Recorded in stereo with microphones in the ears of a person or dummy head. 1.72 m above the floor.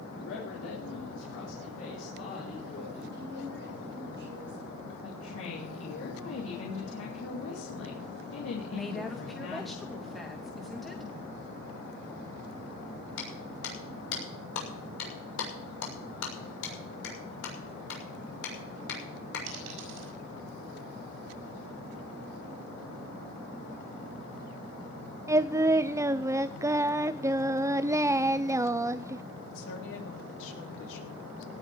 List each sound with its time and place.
0.2 s a man speaking: 75° left (ahead or behind), 3.5 m; by 3.0 s 60° left (ahead or behind), 4.5 m
3.1 s a woman speaking: 60° right (ahead or behind), 8 m
5.0 s a woman speaking: 80° left, 2.5 m
8.7 s a woman speaking: centre (ahead or behind), 2 m
13.2 s a clap: 80° left, 6 m
19.5 s a dropped coin: 80° right, 6 m
25.3 s singing: 15° right (ahead or behind), 0.5 m
29.5 s a woman speaking: 70° left (ahead or behind), 3.5 m